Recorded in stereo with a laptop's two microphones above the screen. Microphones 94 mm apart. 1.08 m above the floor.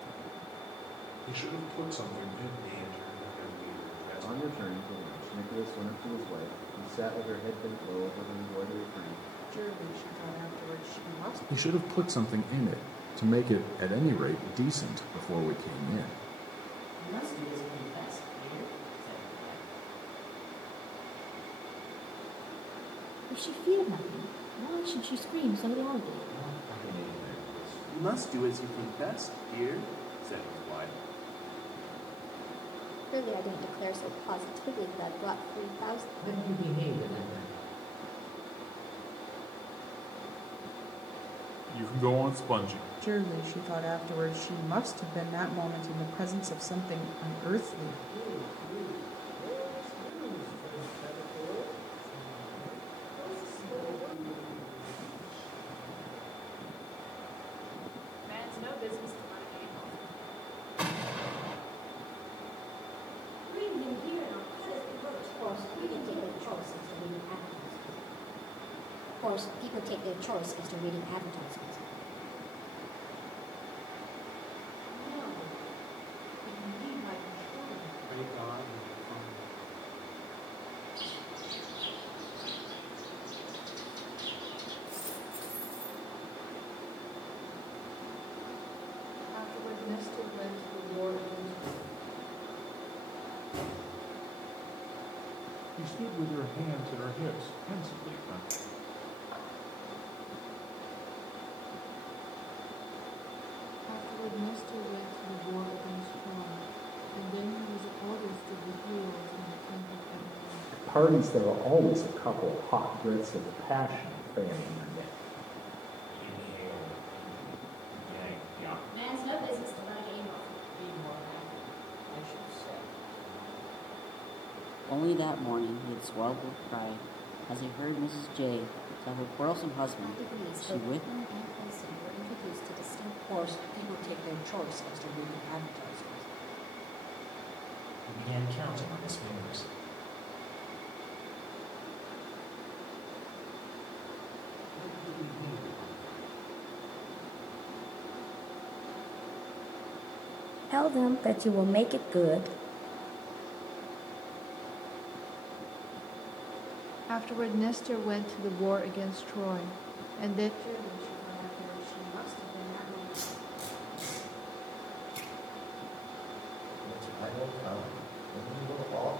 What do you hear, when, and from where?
1.3 s a man speaking: 75° right (ahead or behind), 4 m
2.6 s a man speaking: 80° right, 4.5 m
4.2 s a man speaking: 35° right (ahead or behind), 1.5 m
9.5 s a woman speaking: 40° right (ahead or behind), 1.4 m
11.5 s a man speaking: 40° right (ahead or behind), 0.7 m
17.0 s a man speaking: 75° right (ahead or behind), 9.5 m
23.3 s a woman speaking: 65° right (ahead or behind), 1.5 m
26.3 s a man speaking: 55° right (ahead or behind), 1.8 m
27.9 s a man speaking: 30° right (ahead or behind), 2.5 m
33.1 s a woman speaking: 50° left (ahead or behind), 0.9 m
36.2 s a man speaking: 60° right (ahead or behind), 2.5 m
41.7 s a man speaking: 25° right (ahead or behind), 0.8 m
43.0 s a woman speaking: 35° right (ahead or behind), 1.3 m
48.1 s a woman speaking: 25° right (ahead or behind), 4 m
53.1 s a woman speaking: 60° right (ahead or behind), 7.5 m
58.2 s a woman speaking: 25° right (ahead or behind), 3 m
60.8 s an explosion: 15° right (ahead or behind), 1.1 m
63.5 s a woman speaking: 85° right, 10 m
65.4 s a woman speaking: 65° right (ahead or behind), 3.5 m
69.2 s a woman speaking: 70° right (ahead or behind), 2 m
74.9 s a woman speaking: 80° right, 4 m
78.1 s a man speaking: 55° right (ahead or behind), 2 m
81.0 s a bird: 50° right (ahead or behind), 3 m
84.9 s a dropped coin: 70° right (ahead or behind), 7.5 m
89.3 s a woman speaking: 55° right (ahead or behind), 4.5 m
91.6 s knocking: 65° right (ahead or behind), 1.9 m
95.8 s a man speaking: 10° right (ahead or behind), 1.0 m
98.5 s a clink: 70° right (ahead or behind), 3 m
103.9 s a woman speaking: 60° left (ahead or behind), 1.1 m
110.7 s a man speaking: 35° right (ahead or behind), 1.1 m
116.1 s a man speaking: 85° right, 4.5 m
118.9 s a woman speaking: 60° right (ahead or behind), 7.5 m
120.7 s a man speaking: 80° right, 4 m
124.9 s a man speaking: 60° left (ahead or behind), 0.7 m
130.0 s a woman speaking: 70° right (ahead or behind), 2 m
133.3 s a woman speaking: 45° right (ahead or behind), 2 m
138.1 s a man speaking: 60° right (ahead or behind), 3 m
144.8 s a man speaking: 45° right (ahead or behind), 3 m
150.7 s a woman speaking: 25° right (ahead or behind), 0.6 m
157.1 s a woman speaking: 10° left (ahead or behind), 0.5 m
160.6 s a woman speaking: 60° right (ahead or behind), 4 m
163.1 s tape being pulled: 70° right (ahead or behind), 8 m
166.8 s a man speaking: 80° right, 5.5 m